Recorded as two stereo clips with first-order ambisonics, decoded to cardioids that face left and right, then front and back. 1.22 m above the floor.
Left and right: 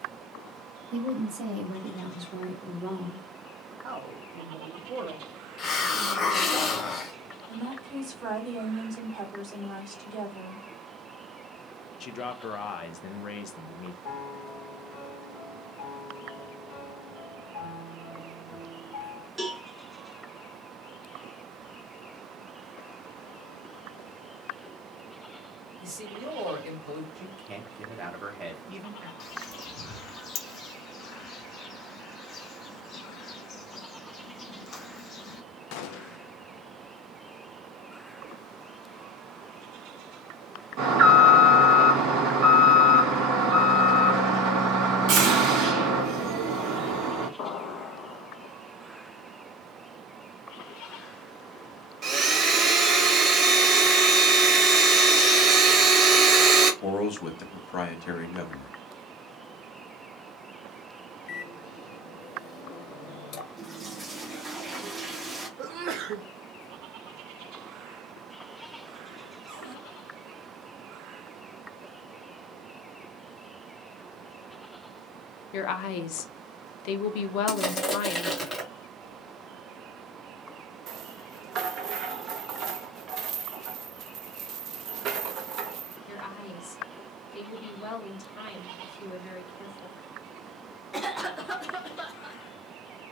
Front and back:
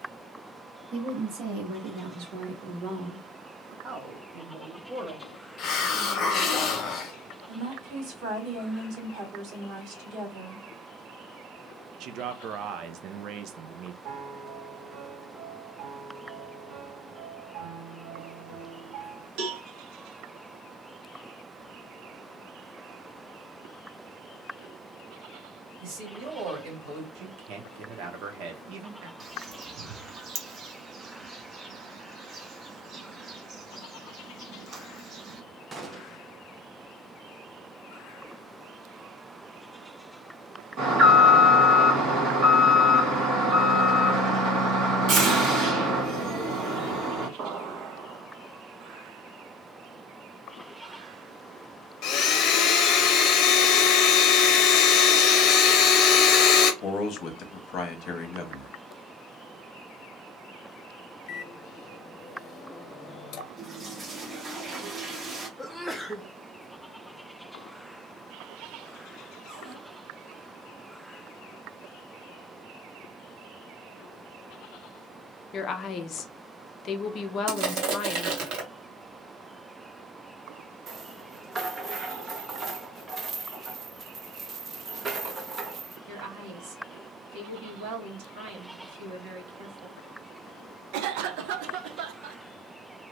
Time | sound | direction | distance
0.9 | a woman speaking | 130° right | 1.8 m
3.8 | a man speaking | 125° right | 1.0 m
5.6 | a hiss | 35° left | 0.8 m
7.5 | a woman speaking | 145° right | 2 m
12.0 | a man speaking | 140° left | 0.5 m
14.0 | a piano | 135° left | 1.9 m
19.4 | a cowbell | 170° right | 1.3 m
25.8 | a man speaking | 140° right | 2 m
27.1 | a man speaking | 155° right | 1.2 m
29.2 | a bird | 135° left | 0.8 m
35.7 | a gunshot | 105° left | 0.5 m
40.8 | an alarm | 125° right | 1.4 m
47.4 | an explosion | 130° left | 0.7 m
52.0 | a blender | 35° right | 0.8 m
56.8 | a man speaking | 45° left | 1.0 m
61.3 | a microwave | 40° left | 0.8 m
63.6 | a toilet flushing | 150° right | 0.7 m
65.6 | a sneeze | 90° right | 0.6 m
69.5 | a cupboard door | 125° right | 1.4 m
75.5 | a woman speaking | 60° left | 0.6 m
77.5 | crushing | straight behind | 1.7 m
80.9 | a rattle | 115° right | 0.6 m
86.1 | a woman speaking | 160° left | 1.4 m
90.9 | a cough | 175° right | 0.6 m